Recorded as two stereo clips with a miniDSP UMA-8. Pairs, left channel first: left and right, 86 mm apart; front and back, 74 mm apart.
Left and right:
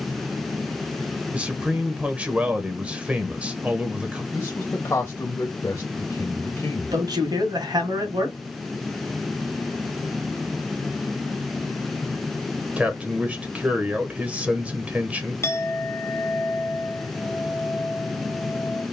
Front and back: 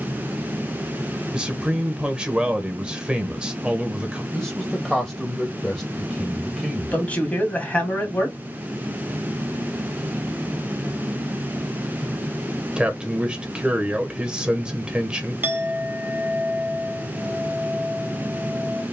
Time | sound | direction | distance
1.3 | a man speaking | 130° right | 0.8 m
4.3 | a man speaking | 80° left | 0.9 m
6.9 | a man speaking | 65° right | 1.9 m
12.8 | a man speaking | 125° right | 0.9 m
15.4 | a clink | 125° left | 1.1 m